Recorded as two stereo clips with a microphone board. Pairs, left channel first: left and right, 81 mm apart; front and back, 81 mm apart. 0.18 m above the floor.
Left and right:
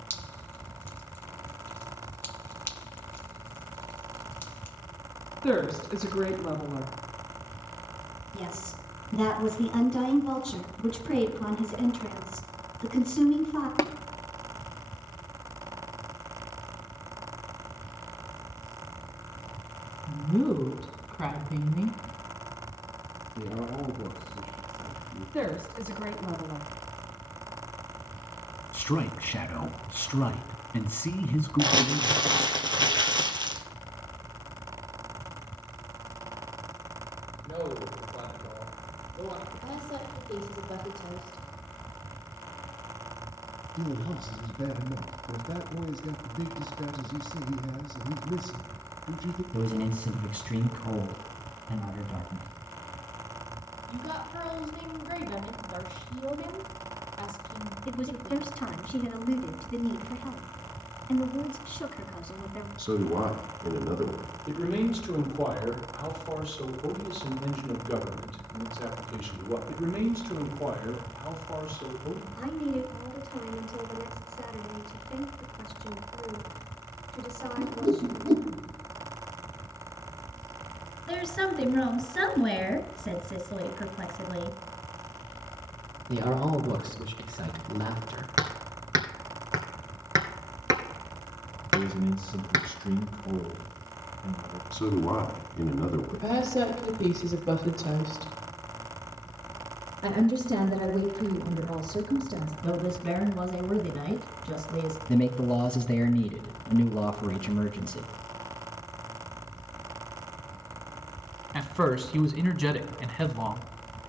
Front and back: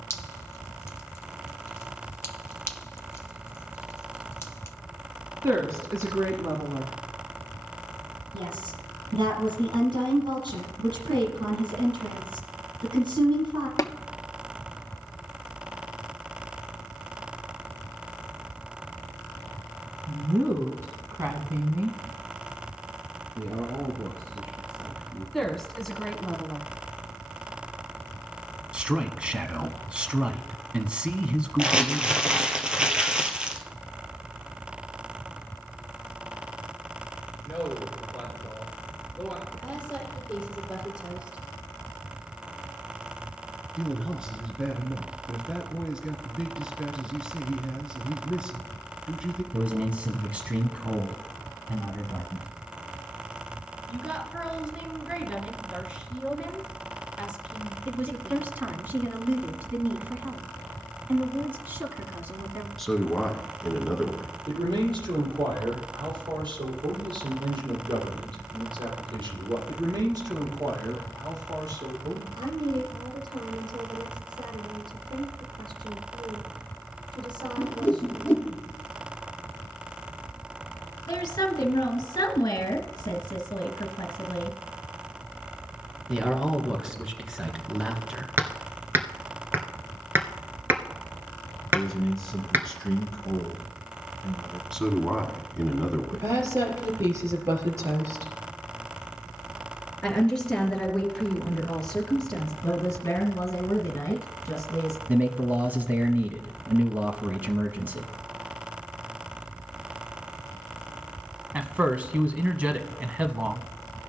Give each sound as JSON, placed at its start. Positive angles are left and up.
{"t": 0.1, "sound": "dripping", "azimuth_deg": 40, "distance_m": 0.7}
{"t": 5.4, "sound": "a woman speaking", "azimuth_deg": 165, "distance_m": 1.6}
{"t": 8.3, "sound": "a woman speaking", "azimuth_deg": 175, "distance_m": 5.0}
{"t": 13.8, "sound": "tapping", "azimuth_deg": 45, "distance_m": 0.5}
{"t": 20.1, "sound": "a woman speaking", "azimuth_deg": -175, "distance_m": 1.3}
{"t": 23.4, "sound": "a man speaking", "azimuth_deg": -155, "distance_m": 3.0}
{"t": 25.3, "sound": "a woman speaking", "azimuth_deg": -80, "distance_m": 1.1}
{"t": 28.7, "sound": "a man speaking", "azimuth_deg": 115, "distance_m": 1.1}
{"t": 31.6, "sound": "crumpling", "azimuth_deg": -100, "distance_m": 1.3}
{"t": 37.4, "sound": "a man speaking", "azimuth_deg": -100, "distance_m": 4.5}
{"t": 39.5, "sound": "a woman speaking", "azimuth_deg": -105, "distance_m": 4.5}
{"t": 43.8, "sound": "a man speaking", "azimuth_deg": -100, "distance_m": 1.9}
{"t": 49.5, "sound": "a man speaking", "azimuth_deg": -125, "distance_m": 1.1}
{"t": 53.9, "sound": "a woman speaking", "azimuth_deg": -105, "distance_m": 2.5}
{"t": 57.9, "sound": "a woman speaking", "azimuth_deg": 145, "distance_m": 1.5}
{"t": 62.8, "sound": "a man speaking", "azimuth_deg": -85, "distance_m": 2.5}
{"t": 64.5, "sound": "a man speaking", "azimuth_deg": -170, "distance_m": 5.5}
{"t": 69.7, "sound": "a man speaking", "azimuth_deg": -150, "distance_m": 4.0}
{"t": 72.3, "sound": "a woman speaking", "azimuth_deg": 175, "distance_m": 3.0}
{"t": 77.6, "sound": "a whoosh", "azimuth_deg": -65, "distance_m": 4.5}
{"t": 81.1, "sound": "a woman speaking", "azimuth_deg": 5, "distance_m": 1.6}
{"t": 86.1, "sound": "a man speaking", "azimuth_deg": -100, "distance_m": 2.5}
{"t": 88.4, "sound": "hammering", "azimuth_deg": -120, "distance_m": 1.2}
{"t": 91.7, "sound": "a man speaking", "azimuth_deg": -85, "distance_m": 1.9}
{"t": 94.7, "sound": "a man speaking", "azimuth_deg": 105, "distance_m": 1.3}
{"t": 96.1, "sound": "a woman speaking", "azimuth_deg": -130, "distance_m": 4.0}
{"t": 100.0, "sound": "a woman speaking", "azimuth_deg": -80, "distance_m": 3.0}
{"t": 102.6, "sound": "a man speaking", "azimuth_deg": -15, "distance_m": 2.0}
{"t": 105.1, "sound": "a man speaking", "azimuth_deg": 150, "distance_m": 1.1}
{"t": 111.5, "sound": "a man speaking", "azimuth_deg": -170, "distance_m": 1.0}